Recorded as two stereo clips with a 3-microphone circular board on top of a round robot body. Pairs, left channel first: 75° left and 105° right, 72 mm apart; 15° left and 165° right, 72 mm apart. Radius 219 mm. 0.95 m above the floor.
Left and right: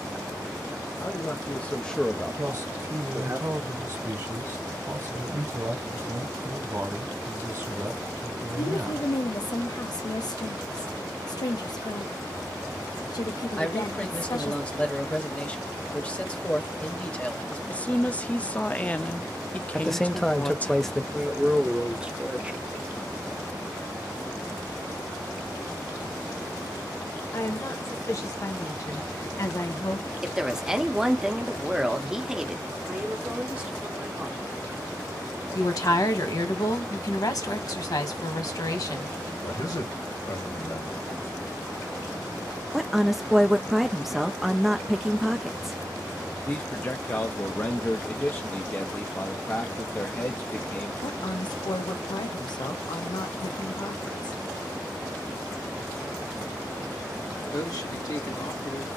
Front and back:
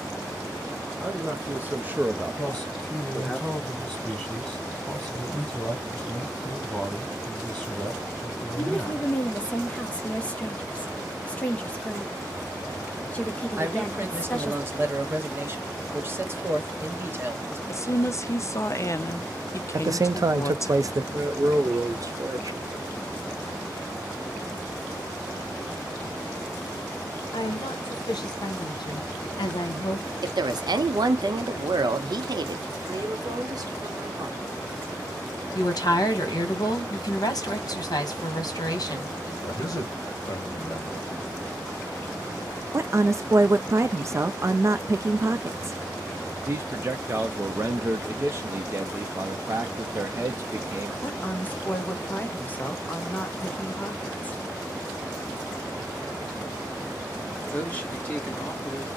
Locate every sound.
1.0 s a man speaking: 135° left, 1.1 m; by 3.4 s 70° right, 0.9 m
2.4 s a man speaking: 65° right, 1.2 m
8.6 s a woman speaking: 85° left, 0.7 m
13.6 s a man speaking: 145° left, 1.1 m
17.7 s a woman speaking: 15° left, 0.6 m
19.7 s a man speaking: 160° left, 0.5 m
21.1 s a man speaking: 175° right, 1.0 m
27.3 s a woman speaking: 30° left, 0.7 m
30.2 s a woman speaking: 175° left, 0.7 m
32.9 s a woman speaking: 160° right, 1.0 m
35.5 s a woman speaking: 45° left, 1.3 m
39.4 s a man speaking: 55° left, 1.4 m
42.7 s a woman speaking: 170° left, 0.5 m
46.5 s a man speaking: 140° left, 0.5 m
51.0 s a woman speaking: 85° left, 0.8 m
57.5 s a man speaking: 80° left, 1.4 m